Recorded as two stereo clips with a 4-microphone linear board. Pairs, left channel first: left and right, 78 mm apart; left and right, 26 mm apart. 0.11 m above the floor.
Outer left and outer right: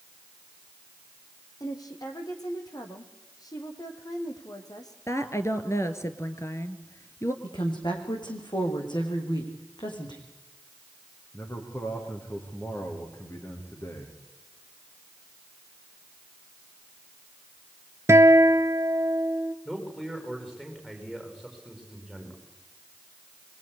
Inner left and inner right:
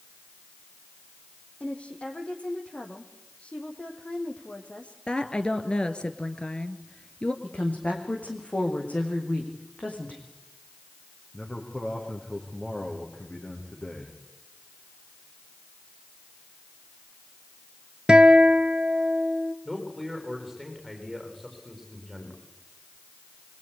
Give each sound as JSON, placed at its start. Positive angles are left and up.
{"t": 1.6, "sound": "a woman speaking", "side_deg": 55, "distance_m": 4.0}
{"t": 5.1, "sound": "a woman speaking", "side_deg": 40, "distance_m": 2.0}
{"t": 7.4, "sound": "a woman speaking", "side_deg": 75, "distance_m": 6.5}
{"t": 11.3, "sound": "a man speaking", "side_deg": 30, "distance_m": 5.5}
{"t": 18.1, "sound": "a guitar", "side_deg": -35, "distance_m": 1.0}
{"t": 19.6, "sound": "a man speaking", "side_deg": 5, "distance_m": 9.0}